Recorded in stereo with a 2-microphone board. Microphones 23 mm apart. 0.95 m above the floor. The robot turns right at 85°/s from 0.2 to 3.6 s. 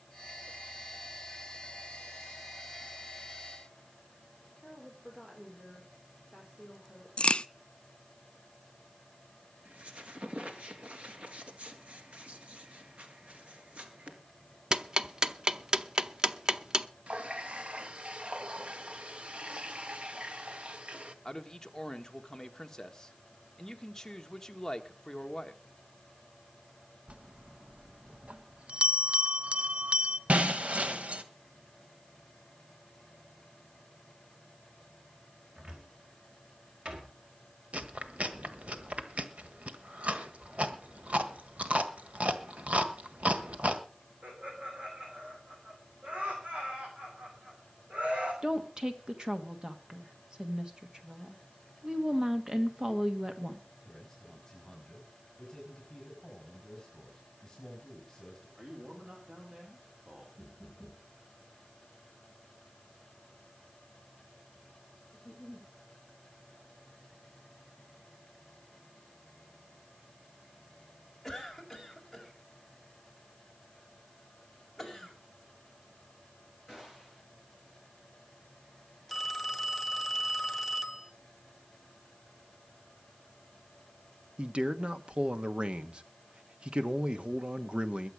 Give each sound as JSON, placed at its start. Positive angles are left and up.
{"t": 4.6, "sound": "a woman speaking", "side_deg": -25, "distance_m": 3.5}
{"t": 7.2, "sound": "a crack", "side_deg": 45, "distance_m": 0.5}
{"t": 9.7, "sound": "a squeak", "side_deg": -60, "distance_m": 2.0}
{"t": 14.7, "sound": "ticking", "side_deg": -30, "distance_m": 0.6}
{"t": 17.1, "sound": "a running tap", "side_deg": -55, "distance_m": 1.0}
{"t": 21.2, "sound": "a man speaking", "side_deg": 20, "distance_m": 1.4}
{"t": 27.1, "sound": "a bell", "side_deg": -60, "distance_m": 0.6}
{"t": 30.3, "sound": "breaking glass", "side_deg": -65, "distance_m": 1.5}
{"t": 35.6, "sound": "a cupboard door", "side_deg": -55, "distance_m": 4.5}
{"t": 37.7, "sound": "chewing", "side_deg": -70, "distance_m": 1.5}
{"t": 44.2, "sound": "laughter", "side_deg": -65, "distance_m": 5.0}
{"t": 48.4, "sound": "a woman speaking", "side_deg": -30, "distance_m": 1.5}
{"t": 53.9, "sound": "a man speaking", "side_deg": 20, "distance_m": 5.5}
{"t": 58.6, "sound": "a man speaking", "side_deg": -60, "distance_m": 3.0}
{"t": 60.4, "sound": "knocking", "side_deg": -75, "distance_m": 5.5}
{"t": 65.1, "sound": "a giggle", "side_deg": 10, "distance_m": 8.0}
{"t": 71.2, "sound": "a cough", "side_deg": 0, "distance_m": 5.5}
{"t": 76.7, "sound": "a gunshot", "side_deg": -20, "distance_m": 7.5}
{"t": 79.1, "sound": "a phone ringing", "side_deg": 0, "distance_m": 1.1}
{"t": 84.4, "sound": "a man speaking", "side_deg": -50, "distance_m": 1.2}